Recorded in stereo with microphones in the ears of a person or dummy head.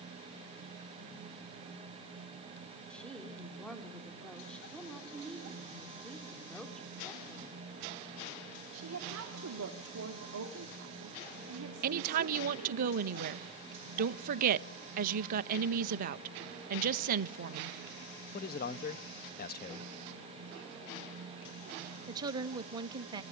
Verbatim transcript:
She, informed of his approach, went out to meet him, and was pleased to approach respectfully. She had had to look towards open country. Anytime you want to go anywhere, don't forget, as you've got enemies about, and just send for me. What is it, Arthur? Asked Harry. The children, with one consent,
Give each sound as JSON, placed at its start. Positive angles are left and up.
{"t": 2.9, "sound": "a woman speaking", "side_deg": 5, "distance_m": 3.0}
{"t": 8.7, "sound": "a woman speaking", "side_deg": -80, "distance_m": 3.0}
{"t": 11.8, "sound": "a woman speaking", "side_deg": -45, "distance_m": 0.9}
{"t": 18.3, "sound": "a man speaking", "side_deg": 45, "distance_m": 1.1}
{"t": 22.1, "sound": "a woman speaking", "side_deg": -25, "distance_m": 1.3}